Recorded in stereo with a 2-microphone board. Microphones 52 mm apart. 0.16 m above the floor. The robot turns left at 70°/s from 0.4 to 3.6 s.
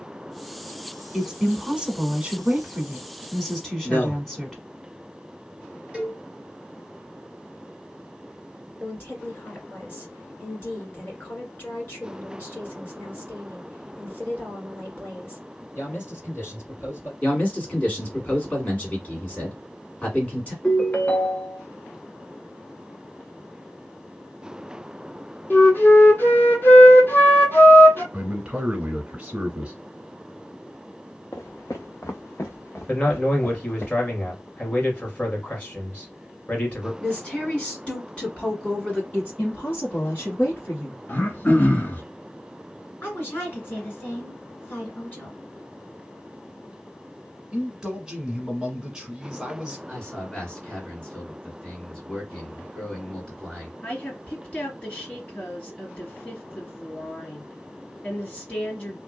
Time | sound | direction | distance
1.1 | a woman speaking | 5° right (ahead or behind) | 1.0 m
3.9 | a man speaking | 35° left (ahead or behind) | 1.3 m
5.9 | a cowbell | 15° right (ahead or behind) | 1.7 m
8.8 | a woman speaking | 45° left (ahead or behind) | 1.8 m
15.8 | a man speaking | 45° left (ahead or behind) | 2 m
17.2 | a man speaking | 25° left (ahead or behind) | 1.7 m
20.6 | a ringtone | 30° left (ahead or behind) | 0.6 m
25.5 | a flute | 40° left (ahead or behind) | 0.8 m
28.1 | a man speaking | 15° right (ahead or behind) | 1.2 m
31.3 | footsteps | 75° left (ahead or behind) | 0.7 m
32.9 | a man speaking | 35° left (ahead or behind) | 1.8 m
37.0 | a woman speaking | 20° left (ahead or behind) | 1.6 m
39.1 | a woman speaking | 30° left (ahead or behind) | 1.6 m
41.1 | throat clearing | 40° left (ahead or behind) | 0.9 m
43.0 | a woman speaking | 35° left (ahead or behind) | 1.9 m
47.5 | a man speaking | 10° right (ahead or behind) | 1.1 m
49.9 | a man speaking | 20° left (ahead or behind) | 1.6 m
53.8 | a woman speaking | 25° left (ahead or behind) | 2 m